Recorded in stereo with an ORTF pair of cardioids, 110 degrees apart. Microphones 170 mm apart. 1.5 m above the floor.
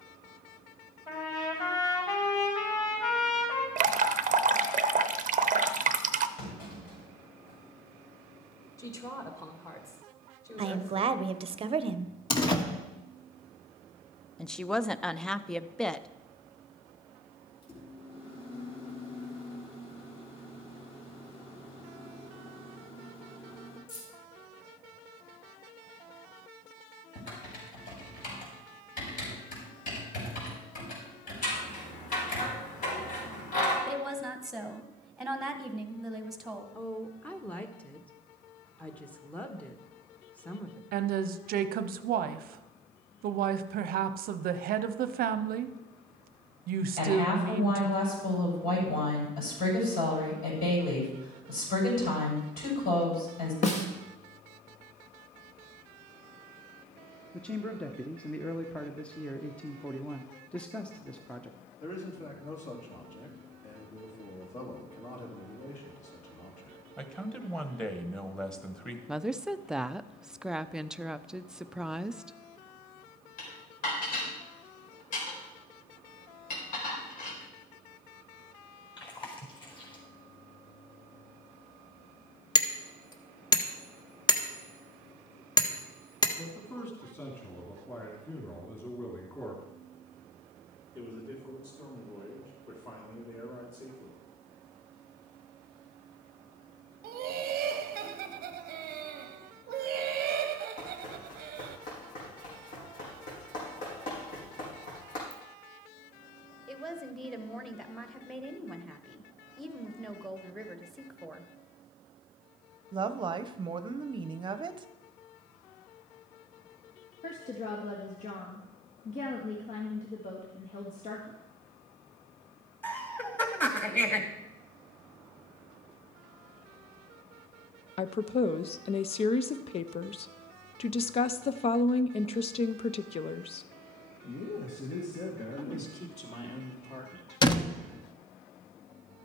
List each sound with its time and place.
1.1 s a trumpet: 25° left, 4.5 m
3.8 s dripping: 50° right, 0.7 m
6.4 s a clunk: 70° left, 7 m
8.8 s a woman speaking: 20° left, 2 m
10.6 s a woman speaking: 35° right, 0.8 m
12.3 s a door slam: 30° left, 1.5 m
14.4 s a woman speaking: 5° left, 0.5 m
17.6 s a microwave: 35° left, 3.5 m
23.9 s keys jangling: 50° left, 4 m
27.1 s typing on a keyboard: 60° left, 6 m
31.4 s scissors: 60° left, 6 m
33.9 s a woman speaking: straight ahead, 1.5 m
36.8 s a woman speaking: 10° left, 1.2 m
40.9 s a woman speaking: 70° right, 0.8 m
47.0 s a woman speaking: 70° left, 7 m
53.6 s a snare drum: 45° left, 1.6 m
57.3 s a man speaking: 10° left, 0.8 m
61.8 s a man speaking: 50° left, 3.5 m
67.0 s a man speaking: 5° left, 1.6 m
69.1 s a woman speaking: 5° right, 0.5 m
73.4 s dishes clattering: 60° left, 4 m
79.0 s chewing: 30° left, 4 m
82.5 s hammering: 25° left, 1.3 m
86.4 s a man speaking: 15° left, 3 m
91.0 s a man speaking: 25° left, 3 m
97.0 s laughter: 65° right, 0.8 m
100.8 s running footsteps: 60° left, 5 m
105.3 s a ringtone: 60° left, 2.5 m
106.7 s a woman speaking: straight ahead, 1.3 m
112.9 s a woman speaking: 30° right, 0.9 m
117.2 s a woman speaking: 50° left, 1.8 m
122.8 s laughter: 10° left, 2 m
128.0 s a woman speaking: 40° left, 0.6 m
134.2 s a man speaking: 45° left, 2 m
135.6 s a woman speaking: 45° left, 3 m
137.4 s a door slam: 30° left, 1.0 m